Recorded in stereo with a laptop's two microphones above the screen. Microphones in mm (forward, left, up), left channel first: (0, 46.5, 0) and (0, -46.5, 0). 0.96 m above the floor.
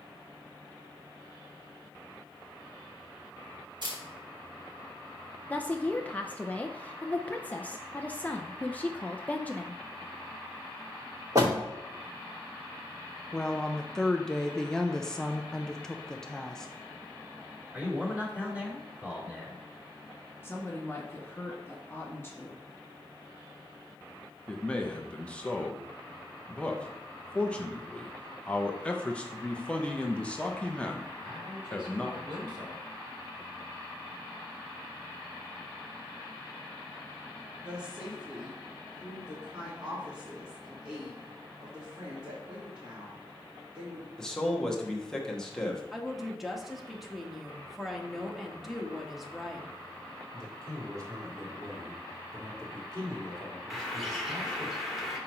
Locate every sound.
3.8 s a camera shutter: 60° right (ahead or behind), 2.0 m
5.5 s a woman speaking: 15° left (ahead or behind), 0.5 m
11.3 s a door slam: 45° right (ahead or behind), 2.5 m
13.3 s a woman speaking: 5° left (ahead or behind), 0.5 m
17.7 s a man speaking: 15° right (ahead or behind), 3.5 m
20.4 s a woman speaking: 20° left (ahead or behind), 2 m
24.5 s a man speaking: 15° left (ahead or behind), 0.8 m
31.1 s a man speaking: 60° right (ahead or behind), 3.5 m
37.6 s a woman speaking: 35° right (ahead or behind), 1.7 m
44.2 s a man speaking: 10° left (ahead or behind), 1.0 m
45.9 s a woman speaking: centre (ahead or behind), 1.5 m
50.3 s a man speaking: 40° right (ahead or behind), 2 m
53.7 s a bird: centre (ahead or behind), 2 m